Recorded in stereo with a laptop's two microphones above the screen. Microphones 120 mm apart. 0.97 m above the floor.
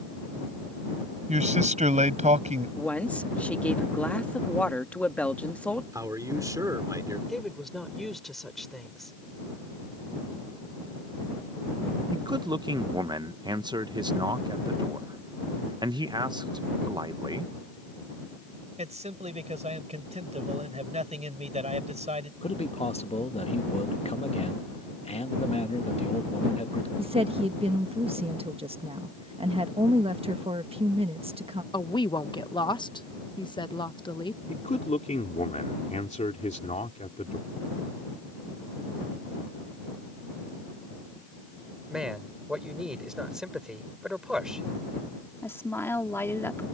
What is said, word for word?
Your sister lay talking. Once, she gave a glass of water to a Belgian soldier. How are you sure, my dear? David was not used to such things. A good-looking woman answered his knock at the door, and he asked politely, It's simply because I am contemptible and have nothing in me that I have decided... Could it be possible that he would come again, and in the manner that the old woman had predicted? He said he had been with Lucy until just now, and had only left her for a few minutes to come. Oh, we won't get lost, he said loftily. A good-looking woman answered his knock at the door. Man, what you need is not sympathy, but a push. A smile lighted up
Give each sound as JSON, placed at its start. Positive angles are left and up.
{"t": 1.3, "sound": "a man speaking", "side_deg": -75}
{"t": 2.8, "sound": "a woman speaking", "side_deg": 10}
{"t": 5.9, "sound": "a man speaking", "side_deg": -30}
{"t": 7.3, "sound": "a woman speaking", "side_deg": 0}
{"t": 12.1, "sound": "a man speaking", "side_deg": -35}
{"t": 18.8, "sound": "a man speaking", "side_deg": -65}
{"t": 22.4, "sound": "a man speaking", "side_deg": 60}
{"t": 27.0, "sound": "a woman speaking", "side_deg": -55}
{"t": 31.7, "sound": "a woman speaking", "side_deg": 40}
{"t": 34.5, "sound": "a man speaking", "side_deg": 75}
{"t": 41.9, "sound": "a man speaking", "side_deg": -5}
{"t": 45.4, "sound": "a woman speaking", "side_deg": 20}